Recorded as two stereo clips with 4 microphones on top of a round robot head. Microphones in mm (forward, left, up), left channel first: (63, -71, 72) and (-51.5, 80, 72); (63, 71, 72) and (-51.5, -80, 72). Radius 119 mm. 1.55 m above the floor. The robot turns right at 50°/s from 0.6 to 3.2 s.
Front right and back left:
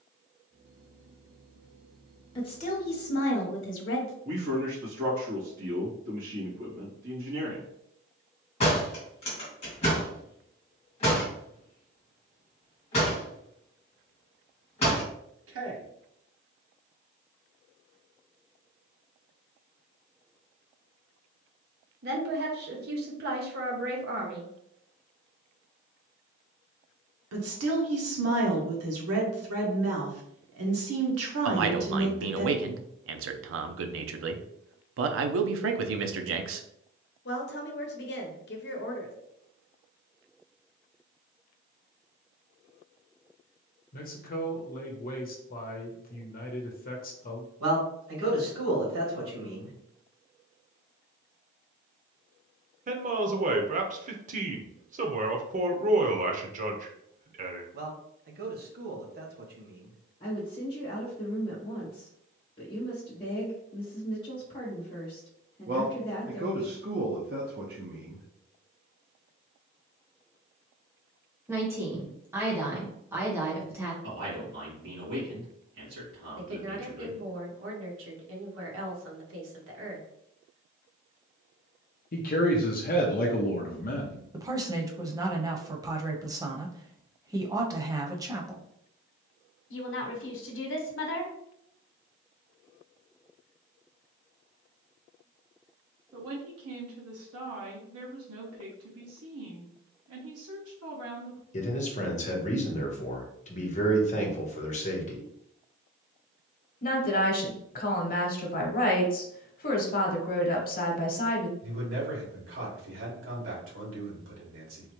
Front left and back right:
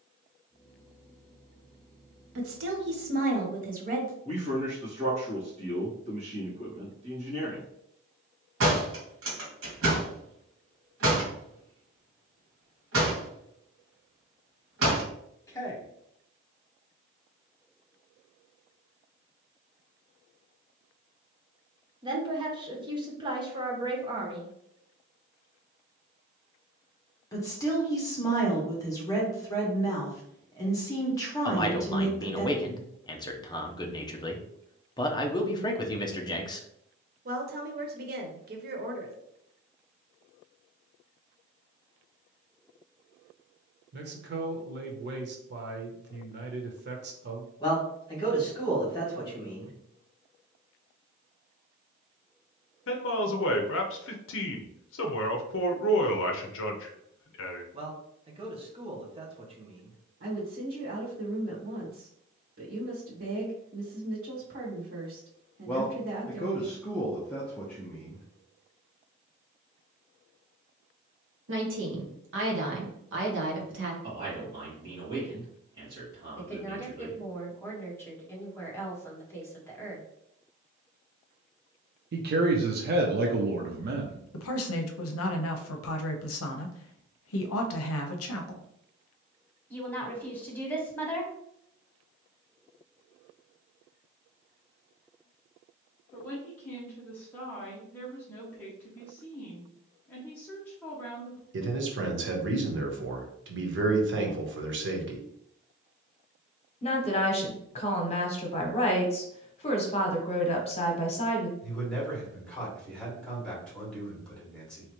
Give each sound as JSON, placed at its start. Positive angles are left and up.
{"t": 2.4, "sound": "a woman speaking", "azimuth_deg": -120, "distance_m": 1.0}
{"t": 4.2, "sound": "a man speaking", "azimuth_deg": 175, "distance_m": 2.0}
{"t": 8.6, "sound": "a door slam", "azimuth_deg": -110, "distance_m": 1.7}
{"t": 15.5, "sound": "a man speaking", "azimuth_deg": 130, "distance_m": 1.3}
{"t": 22.0, "sound": "a woman speaking", "azimuth_deg": 165, "distance_m": 0.9}
{"t": 27.3, "sound": "a woman speaking", "azimuth_deg": 125, "distance_m": 1.2}
{"t": 31.4, "sound": "a man speaking", "azimuth_deg": 125, "distance_m": 0.6}
{"t": 37.2, "sound": "a woman speaking", "azimuth_deg": -85, "distance_m": 0.9}
{"t": 43.9, "sound": "a man speaking", "azimuth_deg": -95, "distance_m": 1.0}
{"t": 47.6, "sound": "a man speaking", "azimuth_deg": 125, "distance_m": 2.0}
{"t": 52.9, "sound": "a man speaking", "azimuth_deg": 75, "distance_m": 0.6}
{"t": 57.7, "sound": "a man speaking", "azimuth_deg": 170, "distance_m": 1.0}
{"t": 60.2, "sound": "a woman speaking", "azimuth_deg": -120, "distance_m": 1.5}
{"t": 65.7, "sound": "a man speaking", "azimuth_deg": 135, "distance_m": 0.5}
{"t": 71.5, "sound": "a woman speaking", "azimuth_deg": -155, "distance_m": 1.2}
{"t": 74.0, "sound": "a man speaking", "azimuth_deg": 165, "distance_m": 2.0}
{"t": 76.4, "sound": "a woman speaking", "azimuth_deg": 130, "distance_m": 1.4}
{"t": 82.1, "sound": "a man speaking", "azimuth_deg": -95, "distance_m": 0.6}
{"t": 84.3, "sound": "a man speaking", "azimuth_deg": 55, "distance_m": 0.7}
{"t": 89.7, "sound": "a woman speaking", "azimuth_deg": -30, "distance_m": 1.0}
{"t": 96.1, "sound": "a woman speaking", "azimuth_deg": 135, "distance_m": 0.9}
{"t": 101.5, "sound": "a man speaking", "azimuth_deg": -105, "distance_m": 1.1}
{"t": 106.8, "sound": "a woman speaking", "azimuth_deg": -5, "distance_m": 0.9}
{"t": 111.6, "sound": "a man speaking", "azimuth_deg": 140, "distance_m": 2.0}